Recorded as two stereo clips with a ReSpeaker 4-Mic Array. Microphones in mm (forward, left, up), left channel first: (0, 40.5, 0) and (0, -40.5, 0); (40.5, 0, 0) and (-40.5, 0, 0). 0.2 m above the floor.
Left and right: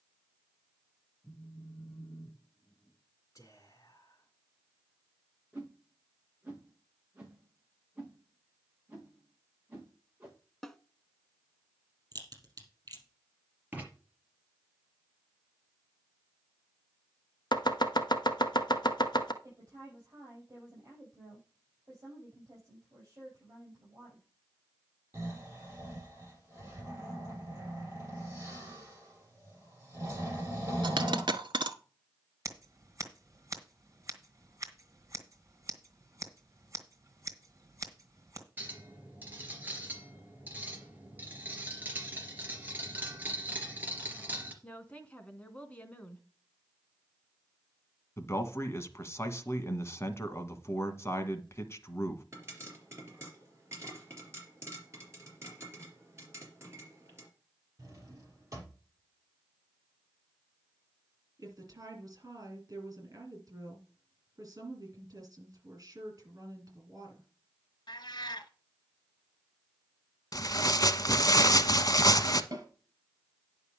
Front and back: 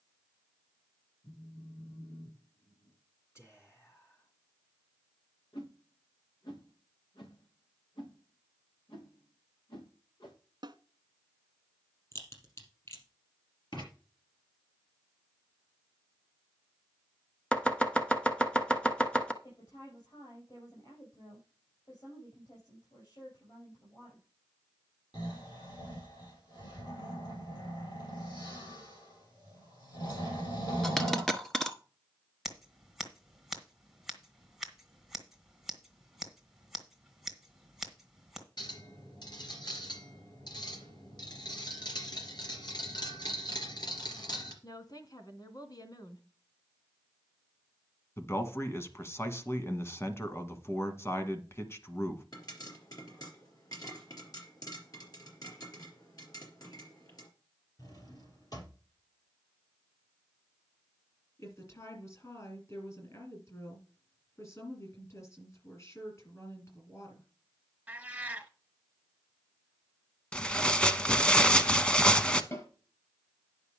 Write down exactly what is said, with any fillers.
If the tide was high, there was an added thrill, for some of the contestants were sure to run into the water. No, thank heaven, there will be a moon. The belfry is precisely in the center of the four-sided pitched roof. If the tide was high, there was an added thrill, for some of the contestants were sure to run into the water.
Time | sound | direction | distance
1.2 | a phone buzzing | 5° left | 3.5 m
3.4 | whispering | 50° left | 3 m
5.5 | a whoosh | 20° right | 3 m
10.6 | a snare drum | 175° left | 0.7 m
12.1 | a crack | 50° right | 4 m
13.7 | writing | 25° right | 5 m
17.5 | chopping | 75° left | 1.0 m
19.4 | a woman speaking | 40° right | 6.5 m
25.1 | snoring | 30° right | 5.5 m
30.8 | a dropped coin | 85° right | 1.0 m
32.5 | scissors | 95° right | 2.0 m
38.6 | a clink | 25° right | 3 m
44.6 | a woman speaking | 20° left | 1.6 m
48.2 | a man speaking | 45° left | 1.4 m
52.3 | a pop | 35° right | 3.5 m
57.8 | a drawer | 40° right | 3.5 m
61.4 | a woman speaking | 50° right | 4.5 m
67.9 | a cat meowing | 105° left | 1.4 m
70.3 | tearing paper | 75° left | 0.9 m
72.5 | a snare drum | 50° right | 3.5 m